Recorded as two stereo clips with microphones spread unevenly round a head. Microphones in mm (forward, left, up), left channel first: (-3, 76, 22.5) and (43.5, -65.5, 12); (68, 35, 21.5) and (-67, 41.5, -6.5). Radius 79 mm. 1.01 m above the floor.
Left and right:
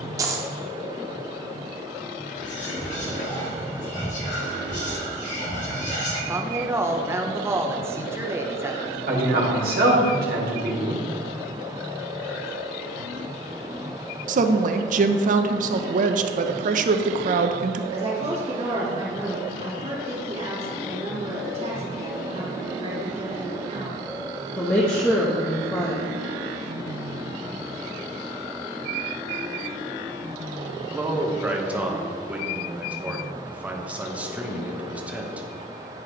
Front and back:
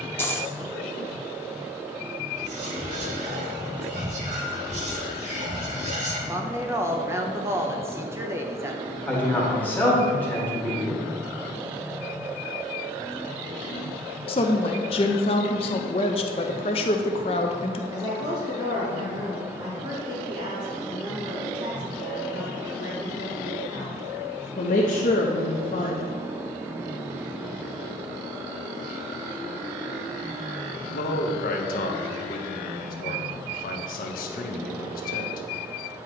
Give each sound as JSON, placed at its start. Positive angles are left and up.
{"t": 0.2, "sound": "a dropped coin", "azimuth_deg": -20, "distance_m": 0.6}
{"t": 2.4, "sound": "whispering", "azimuth_deg": 155, "distance_m": 2.5}
{"t": 6.3, "sound": "a woman speaking", "azimuth_deg": -135, "distance_m": 0.6}
{"t": 9.1, "sound": "a man speaking", "azimuth_deg": -85, "distance_m": 1.5}
{"t": 14.3, "sound": "a woman speaking", "azimuth_deg": -60, "distance_m": 0.5}
{"t": 17.9, "sound": "a woman speaking", "azimuth_deg": -120, "distance_m": 2.5}
{"t": 24.6, "sound": "a woman speaking", "azimuth_deg": 30, "distance_m": 0.7}
{"t": 30.9, "sound": "a man speaking", "azimuth_deg": 5, "distance_m": 0.9}